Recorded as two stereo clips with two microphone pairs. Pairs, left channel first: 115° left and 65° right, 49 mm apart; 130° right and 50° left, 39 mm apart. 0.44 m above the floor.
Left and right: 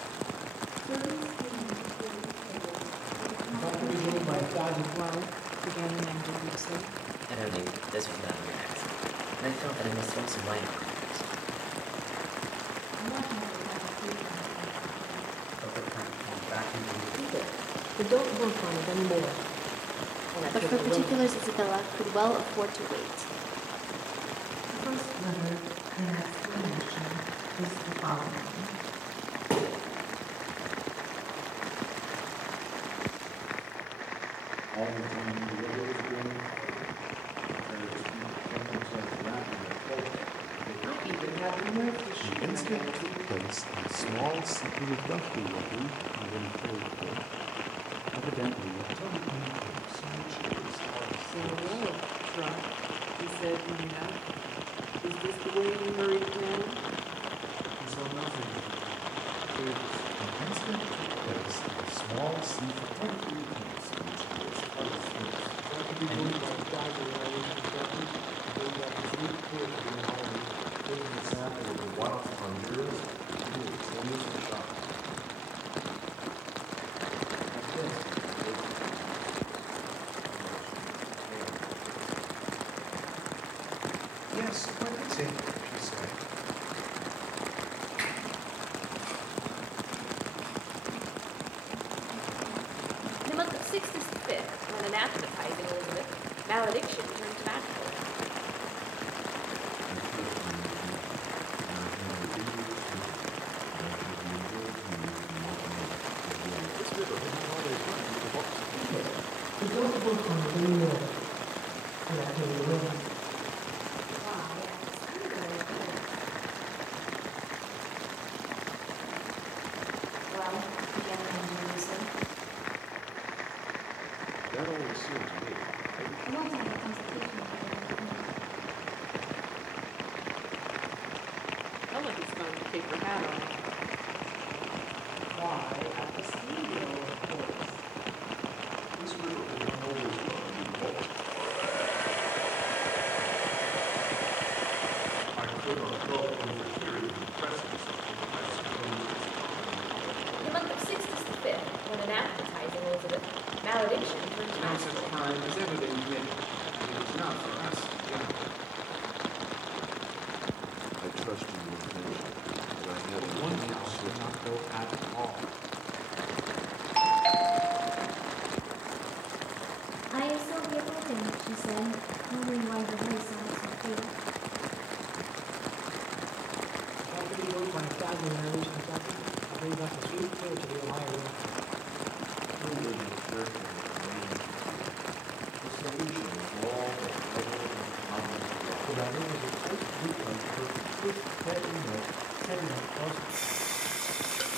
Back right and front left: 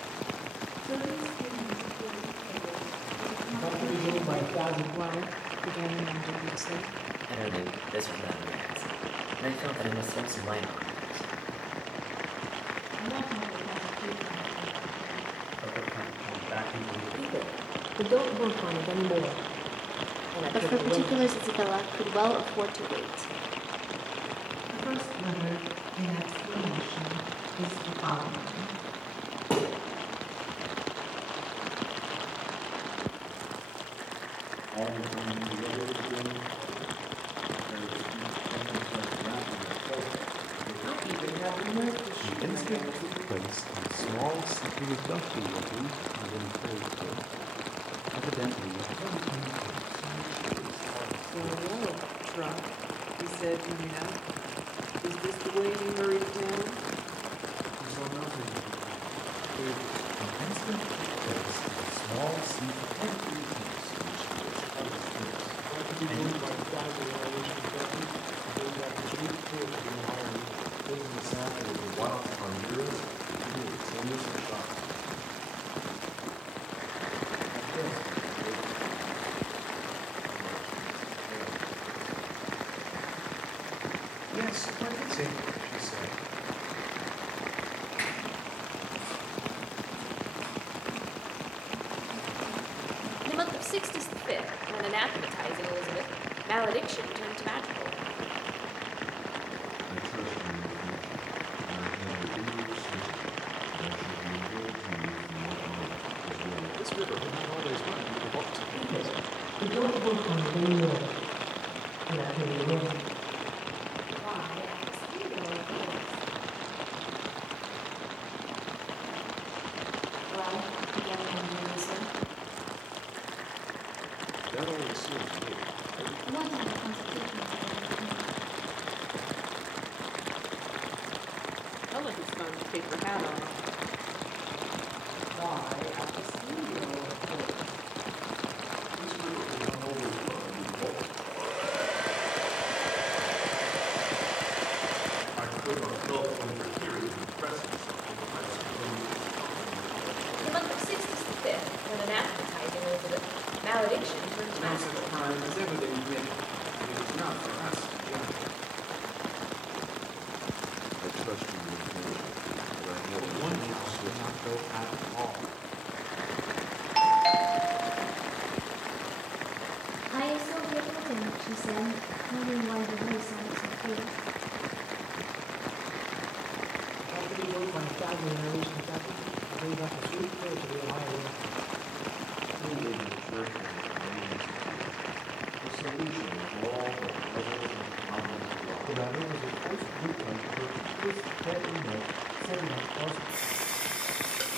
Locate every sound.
0.8 s a woman speaking: 170° left, 4 m; by 4.5 s 105° right, 3.5 m
3.5 s a man speaking: 135° right, 2.5 m
4.9 s a woman speaking: 100° left, 0.8 m
7.3 s a man speaking: 5° left, 1.6 m
13.0 s a woman speaking: 125° right, 3.5 m
15.6 s a man speaking: 90° left, 1.9 m
17.2 s a woman speaking: 25° left, 1.2 m
20.5 s a woman speaking: 15° left, 0.8 m
24.7 s a woman speaking: 65° right, 4 m
29.5 s a thud: 120° right, 4.5 m
34.7 s a man speaking: 100° right, 5.5 m
40.9 s a woman speaking: 130° right, 4.5 m
42.2 s a man speaking: 150° right, 1.0 m
44.8 s a man speaking: 105° left, 0.8 m
49.0 s a man speaking: 10° left, 2 m
51.3 s a woman speaking: 55° right, 1.2 m
57.8 s a man speaking: 75° right, 4 m
60.2 s a man speaking: 135° right, 1.9 m
63.0 s a man speaking: 120° left, 1.7 m
65.6 s a man speaking: 120° left, 1.4 m
70.8 s a man speaking: 50° right, 2.5 m
77.5 s a man speaking: 85° right, 4.5 m
84.3 s a man speaking: 5° right, 2.5 m
88.0 s a squeak: 135° right, 3.5 m
93.2 s a woman speaking: 35° right, 1.1 m
99.9 s a man speaking: 135° left, 3.5 m
106.8 s a man speaking: 45° right, 0.9 m
108.8 s a woman speaking: 60° right, 3.5 m
114.2 s a woman speaking: 65° right, 3 m
120.3 s a woman speaking: 130° right, 4 m
124.5 s a man speaking: 115° left, 1.1 m
126.3 s a woman speaking: 140° left, 2.5 m
131.9 s a woman speaking: 110° right, 0.9 m
135.3 s a woman speaking: 150° right, 3 m
139.0 s a man speaking: 160° right, 6 m
141.2 s a hair dryer: 110° left, 1.1 m
145.3 s a man speaking: 25° right, 3 m
150.4 s a woman speaking: 165° left, 2.0 m
154.6 s a man speaking: 10° right, 1.9 m
161.0 s a man speaking: 5° left, 1.0 m
163.2 s a man speaking: 110° left, 1.4 m
167.0 s a doorbell: 145° left, 1.3 m
170.1 s a woman speaking: 170° left, 4.5 m
177.0 s a man speaking: 120° right, 1.9 m
182.6 s a man speaking: 170° left, 3.5 m
188.9 s a man speaking: 55° left, 1.6 m
193.3 s a running tap: straight behind, 1.1 m